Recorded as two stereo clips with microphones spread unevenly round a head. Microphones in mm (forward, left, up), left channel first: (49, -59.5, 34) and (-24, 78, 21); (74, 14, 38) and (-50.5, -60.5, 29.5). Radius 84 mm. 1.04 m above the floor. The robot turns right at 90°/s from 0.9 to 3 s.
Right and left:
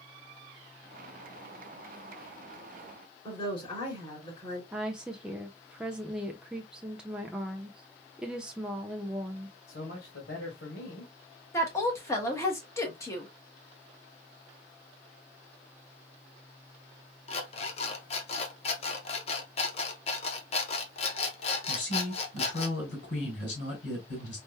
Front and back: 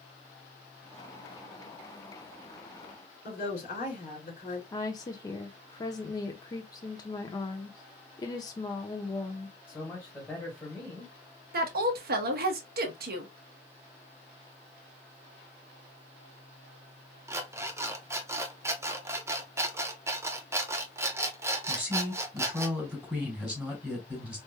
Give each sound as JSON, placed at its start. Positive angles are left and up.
{"t": 3.2, "sound": "a woman speaking", "azimuth_deg": 0, "distance_m": 3.0}
{"t": 4.7, "sound": "a woman speaking", "azimuth_deg": 55, "distance_m": 0.7}
{"t": 9.7, "sound": "a man speaking", "azimuth_deg": -50, "distance_m": 2.0}
{"t": 11.5, "sound": "a woman speaking", "azimuth_deg": -135, "distance_m": 1.0}
{"t": 17.3, "sound": "an alarm clock", "azimuth_deg": -80, "distance_m": 0.6}
{"t": 21.7, "sound": "a woman speaking", "azimuth_deg": -65, "distance_m": 3.0}